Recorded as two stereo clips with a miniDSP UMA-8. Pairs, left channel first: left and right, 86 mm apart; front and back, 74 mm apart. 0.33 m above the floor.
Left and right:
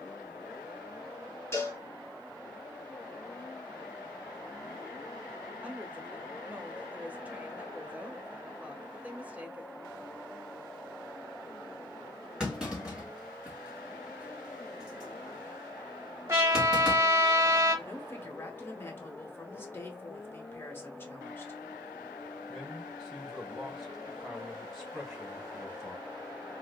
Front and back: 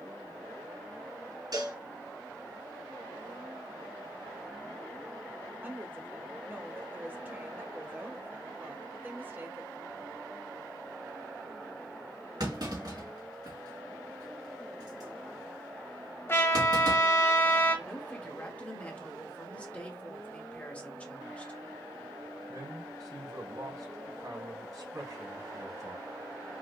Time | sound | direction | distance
1.5 | a cowbell | 150° left | 2.5 m
5.6 | a woman speaking | 145° right | 1.0 m
12.4 | a clunk | 175° right | 3 m
16.3 | a trumpet | 40° right | 1.2 m
17.9 | a woman speaking | 55° left | 1.4 m
22.5 | a man speaking | 175° right | 2.5 m